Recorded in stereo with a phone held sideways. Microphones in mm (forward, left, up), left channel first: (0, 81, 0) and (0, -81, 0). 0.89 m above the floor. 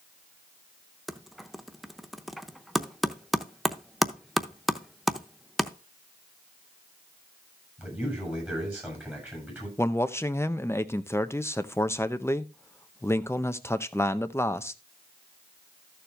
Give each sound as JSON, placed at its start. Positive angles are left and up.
{"t": 1.1, "sound": "typing on a keyboard", "side_deg": 0, "distance_m": 0.7}
{"t": 7.8, "sound": "a man speaking", "side_deg": -10, "distance_m": 6.5}
{"t": 9.8, "sound": "a man speaking", "side_deg": 15, "distance_m": 0.6}